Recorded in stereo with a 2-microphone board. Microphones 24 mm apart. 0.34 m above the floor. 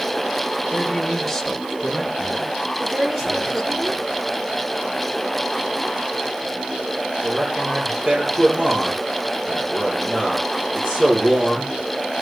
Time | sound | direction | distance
0.7 | a man speaking | centre (ahead or behind) | 1.1 m
2.8 | a woman speaking | 45° right (ahead or behind) | 7.5 m
7.2 | a man speaking | 45° right (ahead or behind) | 7.5 m